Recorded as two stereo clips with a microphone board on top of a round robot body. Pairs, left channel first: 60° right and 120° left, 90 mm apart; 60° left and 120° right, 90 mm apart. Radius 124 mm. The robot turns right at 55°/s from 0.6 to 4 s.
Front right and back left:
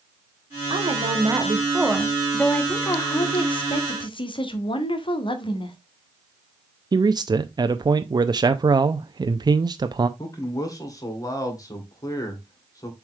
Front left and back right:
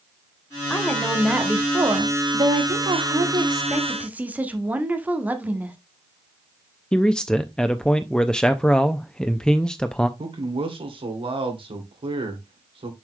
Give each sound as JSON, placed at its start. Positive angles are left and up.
{"t": 0.7, "sound": "a woman speaking", "azimuth_deg": 130, "distance_m": 1.6}
{"t": 6.9, "sound": "a man speaking", "azimuth_deg": 140, "distance_m": 0.6}
{"t": 10.2, "sound": "a man speaking", "azimuth_deg": -110, "distance_m": 2.5}